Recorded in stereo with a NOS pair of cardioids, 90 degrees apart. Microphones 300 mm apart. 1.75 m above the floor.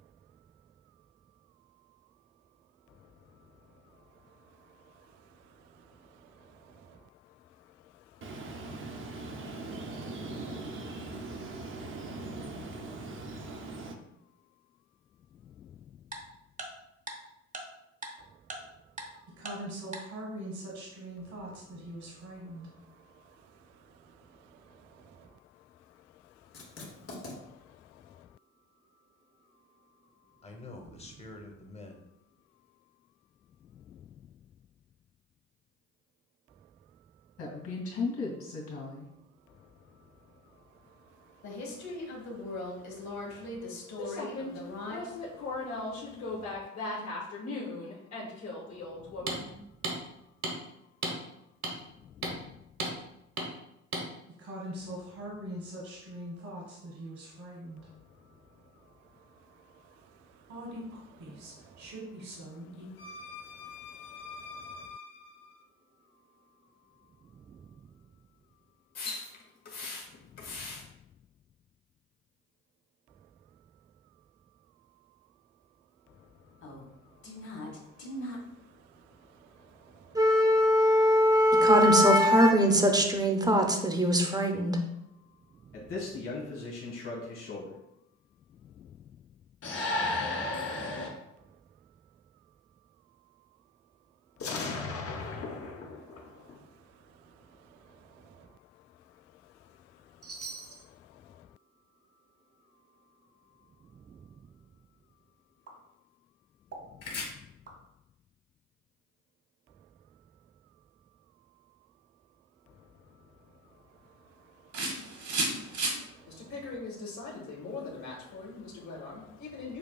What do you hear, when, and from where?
8.2 s a bird: 45° right, 0.6 m
16.1 s ticking: 25° right, 0.7 m
19.3 s a woman speaking: 65° right, 1.3 m
26.5 s writing: 55° left, 2.0 m
30.4 s a man speaking: 20° left, 0.8 m
37.4 s a woman speaking: 65° left, 2 m
41.4 s a woman speaking: 65° left, 1.6 m
44.0 s a woman speaking: 65° left, 1.4 m
49.3 s hammering: 65° right, 1.0 m
54.3 s a woman speaking: 65° right, 1.2 m
60.5 s a woman speaking: 70° right, 1.3 m
63.0 s a violin: 55° left, 1.6 m
69.0 s a splash: 60° left, 1.4 m
76.6 s a woman speaking: 60° left, 1.9 m
80.2 s a flute: 10° right, 0.6 m
81.5 s a woman speaking: 15° right, 0.6 m
85.7 s a man speaking: 50° left, 1.4 m
89.6 s a shout: 55° left, 1.9 m
94.4 s an explosion: 50° left, 0.8 m
100.2 s a chime: 50° right, 0.9 m
105.7 s a pop: 55° right, 1.0 m
107.0 s chopping: 50° left, 1.4 m
114.7 s a bird: 70° right, 1.3 m
116.3 s a man speaking: 70° left, 1.6 m